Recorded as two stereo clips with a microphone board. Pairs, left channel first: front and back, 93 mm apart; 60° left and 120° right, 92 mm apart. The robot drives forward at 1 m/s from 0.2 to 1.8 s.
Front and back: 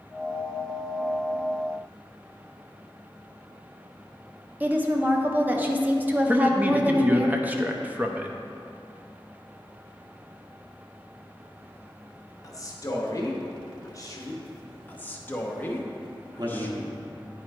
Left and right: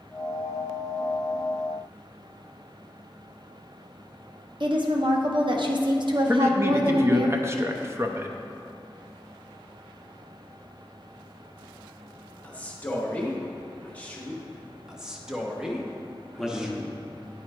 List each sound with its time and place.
4.6 s a woman speaking: 110° right, 0.7 m
6.3 s a man speaking: 130° right, 0.5 m
12.4 s a man speaking: 5° right, 1.1 m
14.9 s a man speaking: 45° right, 0.7 m
16.4 s a man speaking: 150° left, 0.9 m